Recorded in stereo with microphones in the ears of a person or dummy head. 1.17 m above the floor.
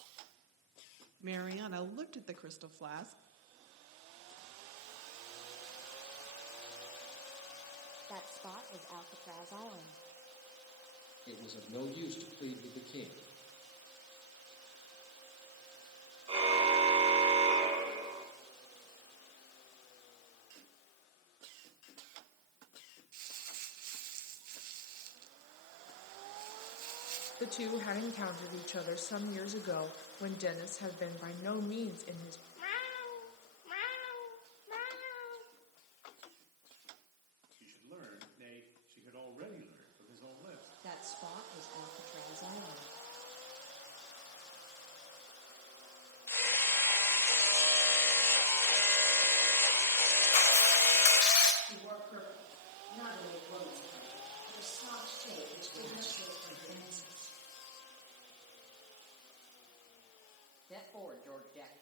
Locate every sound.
1.2 s a woman speaking: 75° right (ahead or behind), 0.6 m
8.1 s a woman speaking: 5° right (ahead or behind), 0.6 m
11.3 s a man speaking: 30° left (ahead or behind), 1.7 m
16.3 s a car horn: 35° right (ahead or behind), 2.5 m
23.1 s crumpling: 50° right (ahead or behind), 1.1 m
27.4 s a woman speaking: 55° left (ahead or behind), 0.8 m
32.6 s a cat meowing: 45° left (ahead or behind), 0.7 m
37.6 s a man speaking: 50° right (ahead or behind), 1.8 m
40.8 s a woman speaking: 60° right (ahead or behind), 1.0 m
46.3 s hammering: 20° left (ahead or behind), 1.1 m
50.2 s a camera shutter: 50° left (ahead or behind), 3.5 m
51.6 s a woman speaking: 55° right (ahead or behind), 10 m
55.7 s a woman speaking: 50° right (ahead or behind), 2.5 m
60.7 s a man speaking: 5° right (ahead or behind), 1.7 m